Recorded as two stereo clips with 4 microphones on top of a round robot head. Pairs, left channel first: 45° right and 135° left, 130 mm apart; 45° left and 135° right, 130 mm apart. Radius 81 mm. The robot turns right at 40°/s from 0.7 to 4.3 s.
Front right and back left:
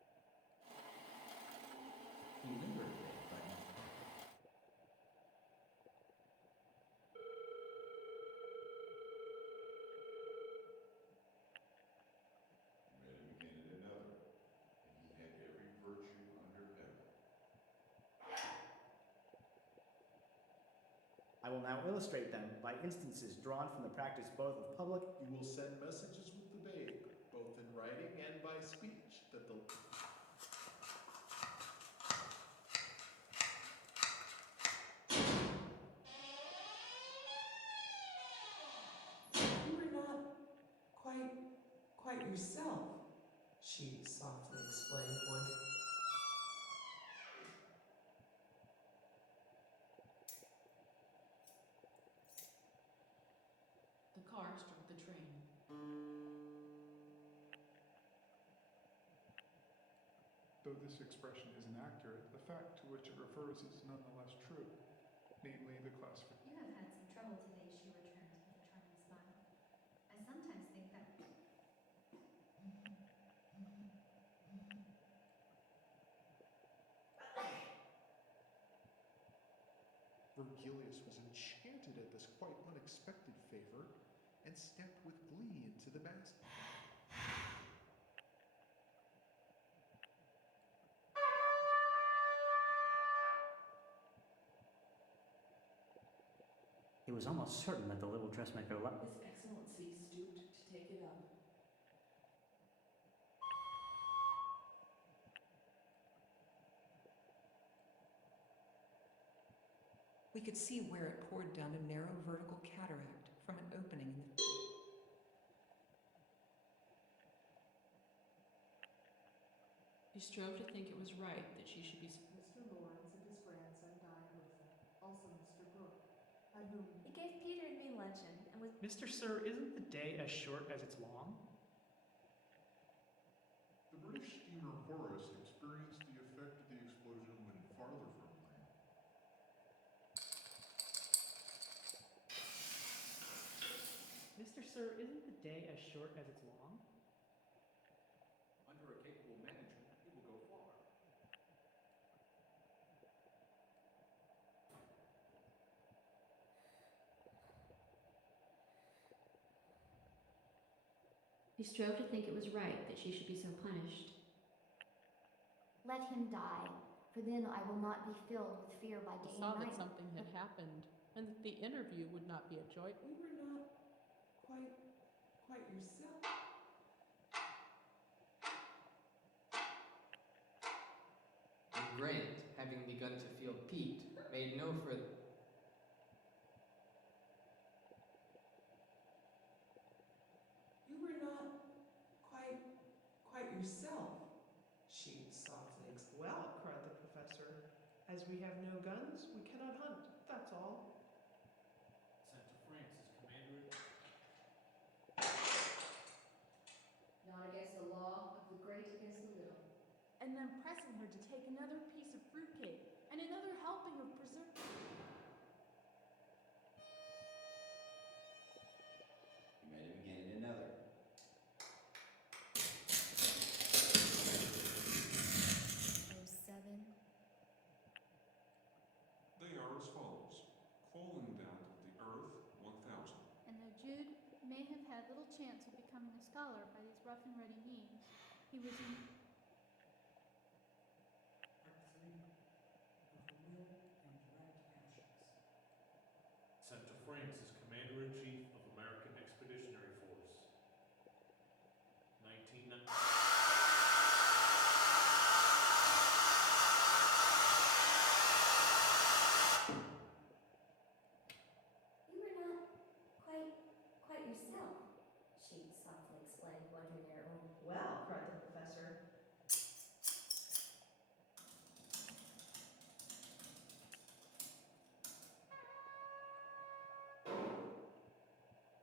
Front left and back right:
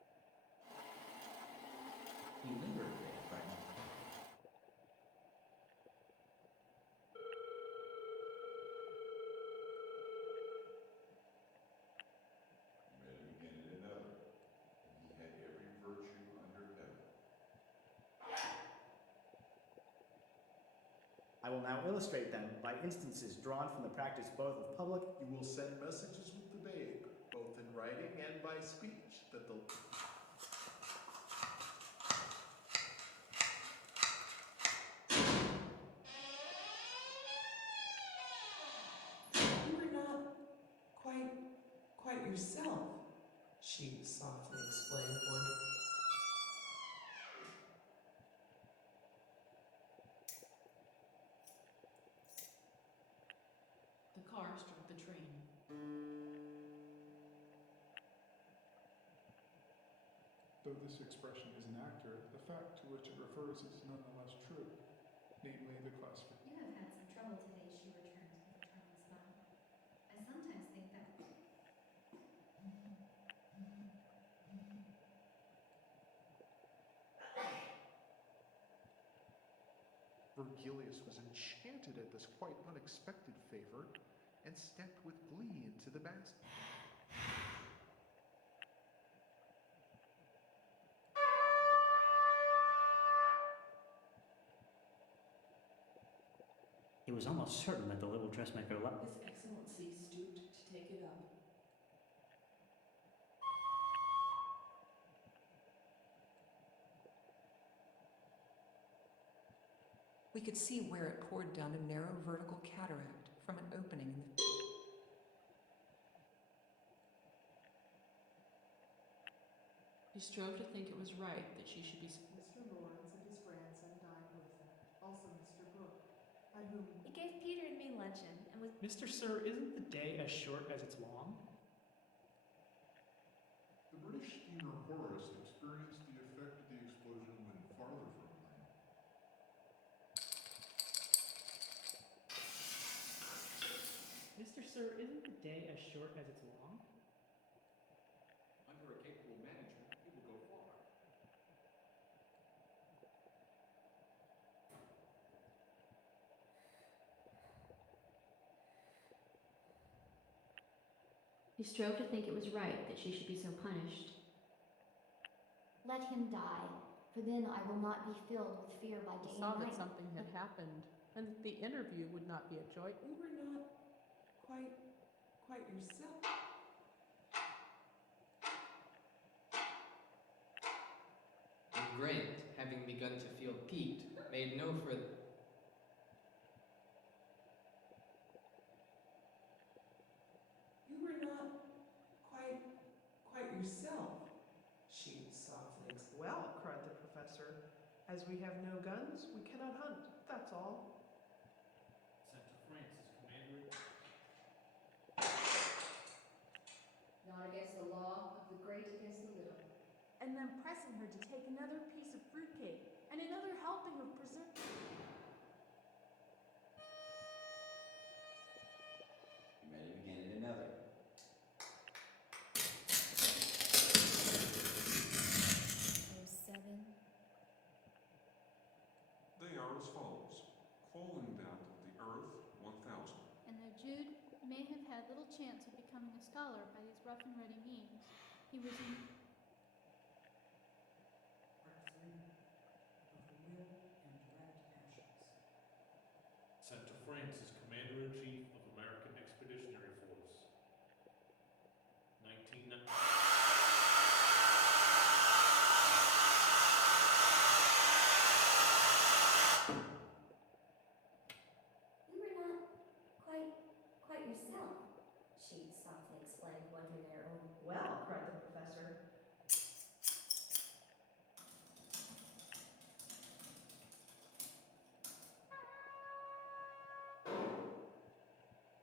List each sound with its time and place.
2.4 s a man speaking: 90° right, 0.9 m; by 3.7 s 40° right, 0.9 m
3.8 s a gunshot: 170° left, 3 m; by 4.1 s 175° right, 3 m
7.2 s a ringtone: 100° left, 1.1 m
12.9 s a man speaking: 155° left, 2.5 m
18.2 s a zipper: 175° left, 3 m
21.4 s a man speaking: straight behind, 0.7 m
25.2 s a man speaking: 25° right, 1.4 m
29.7 s scissors: 90° right, 0.7 m
35.1 s a door slam: 170° right, 4 m
39.6 s a woman speaking: 20° left, 2 m
44.5 s a squeak: 100° right, 2.5 m
50.3 s keys jangling: 10° left, 0.9 m
54.1 s a woman speaking: 85° left, 1.3 m
55.7 s a guitar: 130° right, 2 m
60.6 s a man speaking: 145° right, 1.0 m
66.4 s a woman speaking: 40° left, 3 m
71.2 s a squeak: 85° right, 3.5 m
72.6 s a phone buzzing: 20° left, 1.6 m
77.2 s a sneeze: 135° right, 1.7 m
80.4 s a man speaking: 60° right, 0.7 m
86.4 s breathing: 130° right, 0.9 m
91.2 s a trumpet: 55° left, 3.5 m
97.1 s a man speaking: 70° left, 0.8 m
99.0 s a woman speaking: 150° right, 3.5 m
103.4 s a flute: 50° left, 2 m
110.3 s a woman speaking: 10° right, 0.7 m
114.4 s a cowbell: 120° right, 2 m
120.1 s a woman speaking: 85° right, 0.8 m
122.3 s a woman speaking: 20° left, 1.8 m
127.0 s a woman speaking: 25° left, 1.1 m
128.8 s a man speaking: 35° left, 0.8 m
133.9 s a man speaking: 50° left, 2 m
140.2 s a rattle: 65° left, 0.6 m
142.3 s frying: 135° left, 2.5 m
144.4 s a man speaking: 125° right, 0.6 m
148.7 s a man speaking: 65° left, 1.9 m
154.7 s breathing: 165° right, 1.5 m
161.6 s a woman speaking: 145° left, 0.7 m
165.8 s a woman speaking: 150° right, 1.3 m
169.2 s a woman speaking: 170° left, 0.5 m
173.0 s a woman speaking: 50° right, 1.4 m
176.2 s ticking: 45° left, 1.2 m
181.8 s a man speaking: 75° left, 1.3 m
184.0 s a giggle: 100° right, 2.5 m
190.9 s a woman speaking: 135° right, 3.5 m
196.1 s a woman speaking: 110° left, 1.2 m
202.2 s a man speaking: 160° right, 2.0 m
203.7 s crushing: 90° right, 4 m
207.2 s a woman speaking: straight behind, 1.8 m
210.2 s a woman speaking: 170° left, 0.7 m
214.6 s an explosion: 60° left, 3 m
216.8 s a violin: 25° right, 1.6 m
219.6 s a man speaking: 160° left, 2 m
221.2 s a clap: 145° left, 2.5 m
222.6 s tearing paper: 135° left, 1.2 m
226.1 s a woman speaking: 140° right, 0.9 m
229.4 s a man speaking: 110° left, 1.4 m
233.5 s a woman speaking: 85° left, 0.5 m
238.0 s breathing: 140° left, 4 m
241.6 s a man speaking: 105° right, 3 m
246.6 s a man speaking: 70° left, 1.8 m
252.9 s a hair dryer: 105° right, 0.8 m
259.7 s a cupboard door: 35° right, 0.7 m
262.1 s a woman speaking: 95° right, 4 m
267.6 s a woman speaking: 100° right, 4 m
269.5 s scissors: 15° left, 1.3 m
271.4 s typing on a keyboard: 170° right, 1.9 m
275.5 s a trumpet: 120° left, 1.0 m
277.2 s an explosion: 105° left, 3.5 m